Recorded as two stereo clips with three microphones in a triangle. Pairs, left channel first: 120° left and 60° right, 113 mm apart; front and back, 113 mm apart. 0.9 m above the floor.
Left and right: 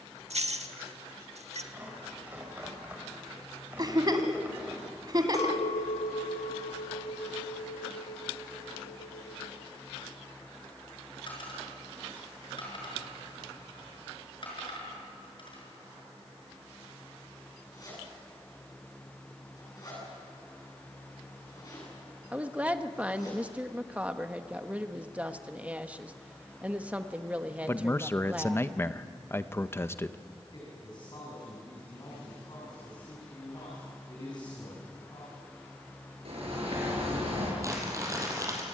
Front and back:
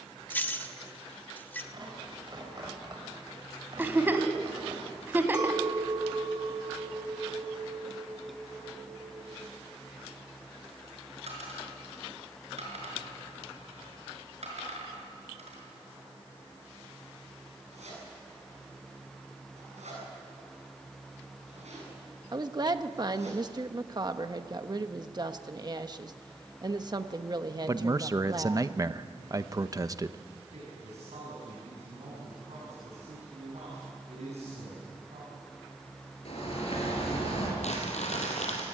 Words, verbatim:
I was glad to find that Mister Macabre had got rid of his dust and ashes, and that something really had But Mercer, it's a nightmare, I protested.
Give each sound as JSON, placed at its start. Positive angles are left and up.
{"t": 0.3, "sound": "keys jangling", "azimuth_deg": -75, "distance_m": 1.3}
{"t": 1.7, "sound": "tearing paper", "azimuth_deg": -130, "distance_m": 5.5}
{"t": 3.8, "sound": "a giggle", "azimuth_deg": -110, "distance_m": 1.8}
{"t": 5.3, "sound": "a clink", "azimuth_deg": 125, "distance_m": 1.0}
{"t": 11.3, "sound": "a dropped coin", "azimuth_deg": 160, "distance_m": 6.0}
{"t": 17.7, "sound": "a zipper", "azimuth_deg": 175, "distance_m": 8.5}
{"t": 22.3, "sound": "a woman speaking", "azimuth_deg": -135, "distance_m": 1.1}
{"t": 27.7, "sound": "a man speaking", "azimuth_deg": 165, "distance_m": 0.7}
{"t": 30.5, "sound": "a man speaking", "azimuth_deg": 170, "distance_m": 6.5}
{"t": 36.2, "sound": "a bird", "azimuth_deg": -30, "distance_m": 7.5}
{"t": 37.6, "sound": "crumpling", "azimuth_deg": 0, "distance_m": 4.5}